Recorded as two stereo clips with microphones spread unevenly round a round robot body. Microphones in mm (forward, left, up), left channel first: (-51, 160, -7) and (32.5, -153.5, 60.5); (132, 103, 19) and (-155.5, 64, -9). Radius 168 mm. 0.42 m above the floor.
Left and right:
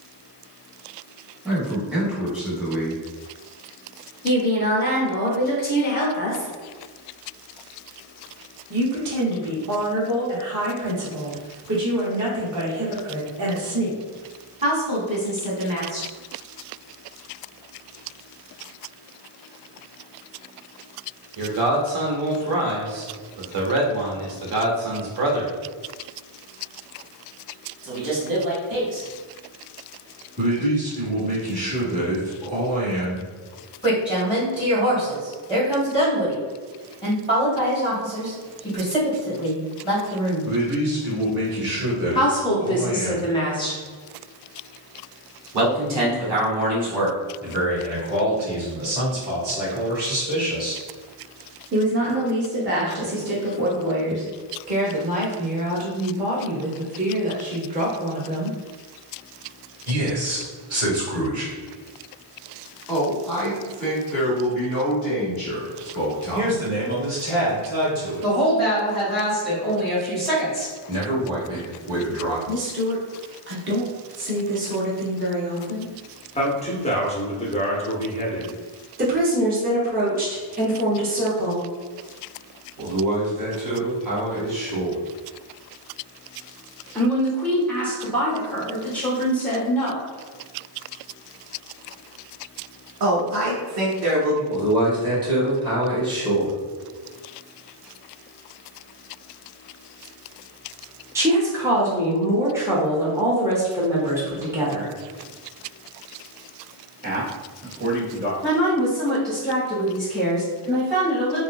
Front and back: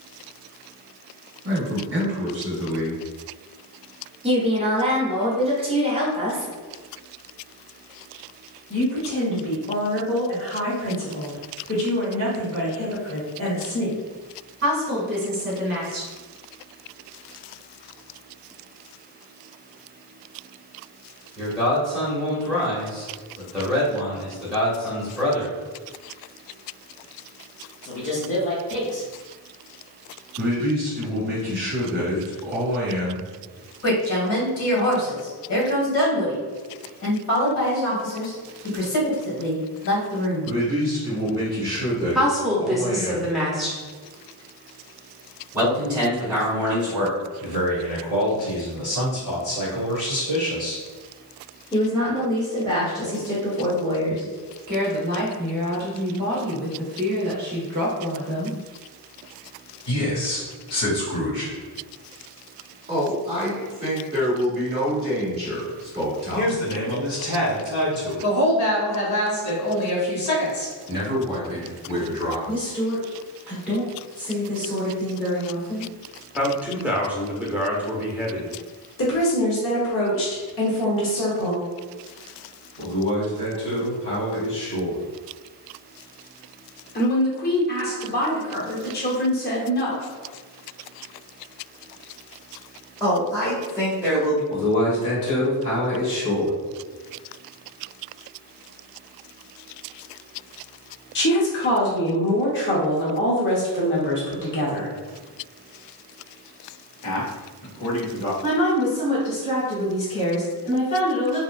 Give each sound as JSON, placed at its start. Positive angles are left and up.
{"t": 1.4, "sound": "a man speaking", "azimuth_deg": -175, "distance_m": 1.0}
{"t": 4.2, "sound": "a woman speaking", "azimuth_deg": 130, "distance_m": 1.0}
{"t": 8.7, "sound": "a woman speaking", "azimuth_deg": -40, "distance_m": 1.2}
{"t": 14.6, "sound": "a woman speaking", "azimuth_deg": -150, "distance_m": 1.1}
{"t": 21.4, "sound": "a man speaking", "azimuth_deg": -85, "distance_m": 1.1}
{"t": 27.8, "sound": "a man speaking", "azimuth_deg": -60, "distance_m": 1.8}
{"t": 30.4, "sound": "a man speaking", "azimuth_deg": -145, "distance_m": 1.4}
{"t": 33.8, "sound": "a woman speaking", "azimuth_deg": 15, "distance_m": 1.9}
{"t": 40.5, "sound": "a man speaking", "azimuth_deg": -95, "distance_m": 1.5}
{"t": 42.1, "sound": "a woman speaking", "azimuth_deg": 110, "distance_m": 0.9}
{"t": 45.5, "sound": "a man speaking", "azimuth_deg": -95, "distance_m": 1.6}
{"t": 47.4, "sound": "a man speaking", "azimuth_deg": -15, "distance_m": 1.8}
{"t": 51.7, "sound": "a woman speaking", "azimuth_deg": -60, "distance_m": 0.9}
{"t": 54.7, "sound": "a woman speaking", "azimuth_deg": -145, "distance_m": 0.9}
{"t": 59.9, "sound": "a man speaking", "azimuth_deg": -25, "distance_m": 2.0}
{"t": 62.9, "sound": "a man speaking", "azimuth_deg": 165, "distance_m": 1.4}
{"t": 66.3, "sound": "a man speaking", "azimuth_deg": -35, "distance_m": 1.6}
{"t": 68.2, "sound": "a woman speaking", "azimuth_deg": 25, "distance_m": 1.8}
{"t": 70.9, "sound": "a man speaking", "azimuth_deg": -35, "distance_m": 1.7}
{"t": 72.5, "sound": "a woman speaking", "azimuth_deg": -105, "distance_m": 1.0}
{"t": 76.3, "sound": "a man speaking", "azimuth_deg": 115, "distance_m": 0.8}
{"t": 79.0, "sound": "a woman speaking", "azimuth_deg": -10, "distance_m": 0.9}
{"t": 82.8, "sound": "a man speaking", "azimuth_deg": -65, "distance_m": 1.7}
{"t": 87.0, "sound": "a woman speaking", "azimuth_deg": 40, "distance_m": 1.2}
{"t": 93.0, "sound": "a man speaking", "azimuth_deg": -75, "distance_m": 1.1}
{"t": 94.5, "sound": "a man speaking", "azimuth_deg": 5, "distance_m": 1.3}
{"t": 101.2, "sound": "a woman speaking", "azimuth_deg": 20, "distance_m": 0.9}
{"t": 107.0, "sound": "a man speaking", "azimuth_deg": -10, "distance_m": 1.5}
{"t": 108.4, "sound": "a woman speaking", "azimuth_deg": 30, "distance_m": 1.8}